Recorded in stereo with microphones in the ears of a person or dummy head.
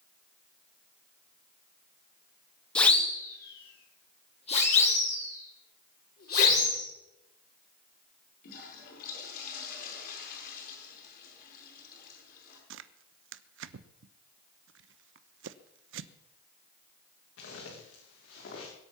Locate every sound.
2.8 s a siren: 5° left (ahead or behind), 2.5 m; by 6.8 s 55° left (ahead or behind), 5 m
8.4 s a toilet flushing: 65° left (ahead or behind), 7 m
12.7 s tearing paper: 65° right (ahead or behind), 0.8 m
17.4 s footsteps: 65° left (ahead or behind), 8.5 m; by 18.7 s 55° left (ahead or behind), 7.5 m